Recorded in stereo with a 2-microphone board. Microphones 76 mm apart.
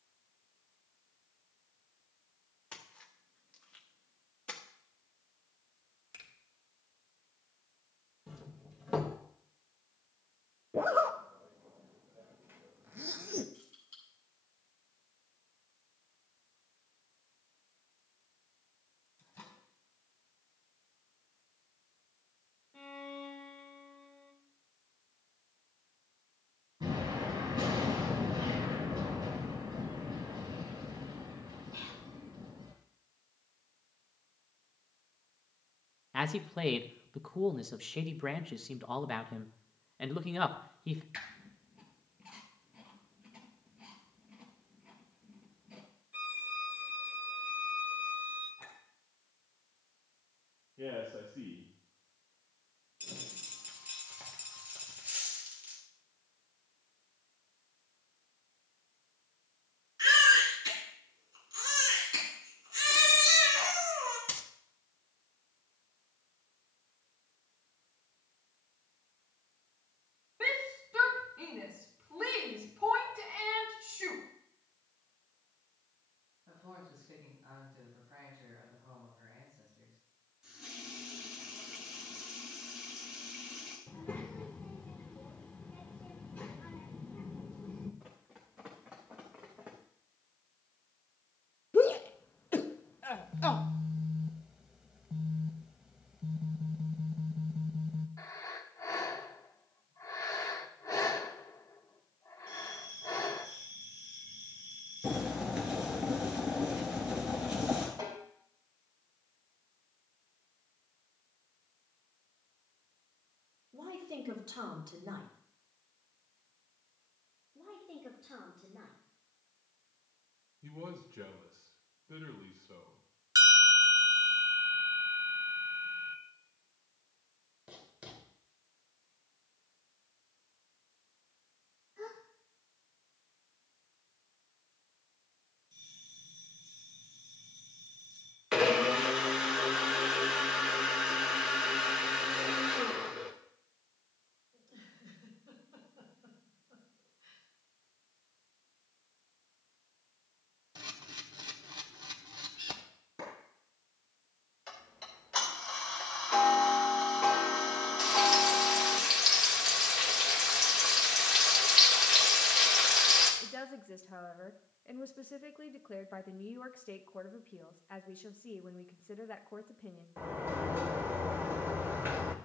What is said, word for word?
As he played, the coolness of shady branches seemed all about him, and looking up, he Yes, I see. Mister Penis, please point and shoot. Uh, Florence was sticking onto the proprietor of the home of her ancestors. Why think of Tom tonight? Why think of Tom tonight? He was jealous, bitterly so. It does exist, however, and was specifically declared by the New York State Court of Appeals, as we shall see when we consider that court's opinion.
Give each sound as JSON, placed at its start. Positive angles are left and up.
{"t": 2.7, "sound": "a splash", "side_deg": 15, "distance_m": 1.3}
{"t": 6.1, "sound": "a finger snap", "side_deg": -85, "distance_m": 1.3}
{"t": 8.3, "sound": "a doorbell", "side_deg": -5, "distance_m": 1.8}
{"t": 10.7, "sound": "a zipper", "side_deg": -30, "distance_m": 0.6}
{"t": 13.5, "sound": "keys jangling", "side_deg": 15, "distance_m": 5.5}
{"t": 19.2, "sound": "a microwave", "side_deg": 25, "distance_m": 3.0}
{"t": 22.7, "sound": "a violin", "side_deg": 10, "distance_m": 2.0}
{"t": 26.8, "sound": "an explosion", "side_deg": -90, "distance_m": 4.5}
{"t": 31.7, "sound": "whispering", "side_deg": -50, "distance_m": 3.0}
{"t": 36.1, "sound": "a man speaking", "side_deg": -5, "distance_m": 0.7}
{"t": 41.1, "sound": "a squeak", "side_deg": -15, "distance_m": 2.5}
{"t": 46.1, "sound": "a violin", "side_deg": -25, "distance_m": 2.0}
{"t": 48.6, "sound": "a clink", "side_deg": 20, "distance_m": 4.0}
{"t": 50.8, "sound": "a man speaking", "side_deg": -50, "distance_m": 3.0}
{"t": 53.0, "sound": "a dropped coin", "side_deg": -25, "distance_m": 3.0}
{"t": 60.0, "sound": "a baby crying", "side_deg": -65, "distance_m": 5.0}
{"t": 64.3, "sound": "a dropped coin", "side_deg": 30, "distance_m": 0.8}
{"t": 70.4, "sound": "a shout", "side_deg": -20, "distance_m": 3.5}
{"t": 76.5, "sound": "a man speaking", "side_deg": -65, "distance_m": 5.0}
{"t": 80.4, "sound": "a running tap", "side_deg": -10, "distance_m": 3.5}
{"t": 83.9, "sound": "a child speaking", "side_deg": 20, "distance_m": 2.0}
{"t": 88.0, "sound": "running footsteps", "side_deg": -5, "distance_m": 4.5}
{"t": 91.7, "sound": "a shout", "side_deg": 25, "distance_m": 0.6}
{"t": 93.1, "sound": "a phone buzzing", "side_deg": -10, "distance_m": 1.0}
{"t": 98.2, "sound": "breathing", "side_deg": 45, "distance_m": 1.0}
{"t": 102.5, "sound": "a bell", "side_deg": -25, "distance_m": 7.0}
{"t": 105.0, "sound": "boiling", "side_deg": -10, "distance_m": 3.0}
{"t": 108.0, "sound": "a snare drum", "side_deg": -70, "distance_m": 4.5}
{"t": 113.7, "sound": "a woman speaking", "side_deg": -80, "distance_m": 2.5}
{"t": 117.5, "sound": "a woman speaking", "side_deg": -5, "distance_m": 2.5}
{"t": 120.6, "sound": "a man speaking", "side_deg": -55, "distance_m": 2.5}
{"t": 123.3, "sound": "a bell", "side_deg": -60, "distance_m": 1.9}
{"t": 127.7, "sound": "writing", "side_deg": -20, "distance_m": 2.5}
{"t": 132.0, "sound": "a gasp", "side_deg": -15, "distance_m": 4.5}
{"t": 135.7, "sound": "a bell", "side_deg": -80, "distance_m": 3.0}
{"t": 138.5, "sound": "a blender", "side_deg": -10, "distance_m": 1.5}
{"t": 144.5, "sound": "a giggle", "side_deg": -75, "distance_m": 4.0}
{"t": 150.8, "sound": "a camera shutter", "side_deg": -75, "distance_m": 0.9}
{"t": 153.2, "sound": "a clap", "side_deg": -85, "distance_m": 7.0}
{"t": 154.7, "sound": "ticking", "side_deg": 10, "distance_m": 4.0}
{"t": 158.0, "sound": "frying", "side_deg": -10, "distance_m": 2.5}
{"t": 163.4, "sound": "a woman speaking", "side_deg": 20, "distance_m": 0.7}
{"t": 170.2, "sound": "a sliding door", "side_deg": -30, "distance_m": 1.2}